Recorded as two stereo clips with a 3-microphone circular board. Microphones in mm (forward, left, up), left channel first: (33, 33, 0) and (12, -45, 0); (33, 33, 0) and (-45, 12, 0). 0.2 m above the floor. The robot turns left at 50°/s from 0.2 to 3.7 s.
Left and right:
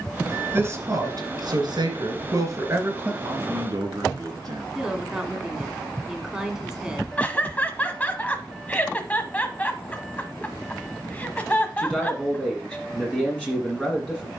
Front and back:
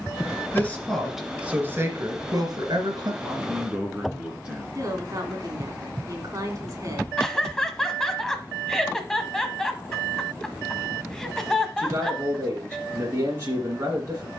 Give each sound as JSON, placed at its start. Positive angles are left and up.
{"t": 0.5, "sound": "a woman speaking", "azimuth_deg": -50, "distance_m": 2.5}
{"t": 3.2, "sound": "a man speaking", "azimuth_deg": -65, "distance_m": 2.5}
{"t": 4.8, "sound": "a woman speaking", "azimuth_deg": 175, "distance_m": 2.0}
{"t": 7.2, "sound": "laughter", "azimuth_deg": 90, "distance_m": 1.0}
{"t": 11.8, "sound": "a man speaking", "azimuth_deg": 150, "distance_m": 1.8}